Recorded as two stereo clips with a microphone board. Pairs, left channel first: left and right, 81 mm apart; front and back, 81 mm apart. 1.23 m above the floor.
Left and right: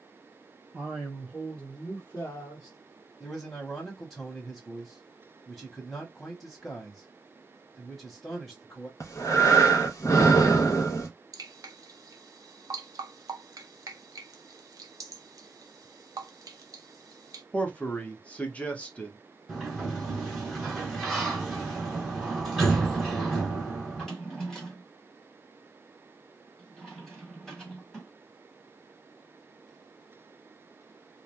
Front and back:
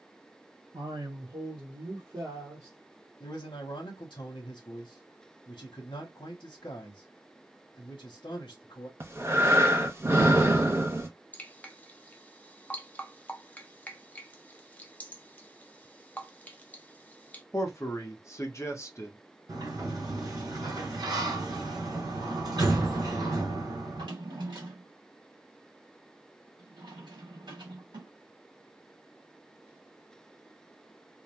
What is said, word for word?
I am holding you fast. There was an ironical tone in his voice, which he could not quite disguise, and which astonished the co- Porphyry suggested.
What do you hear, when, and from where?
0.7 s a man speaking: 170° right, 1.4 m; by 2.8 s 115° left, 1.2 m
3.2 s a man speaking: 15° left, 0.9 m
9.0 s breathing: 130° left, 0.6 m
11.3 s dripping: 65° right, 0.5 m
17.5 s a man speaking: 25° left, 0.7 m
19.5 s a sliding door: straight behind, 1.5 m
23.9 s a drawer: 175° left, 1.3 m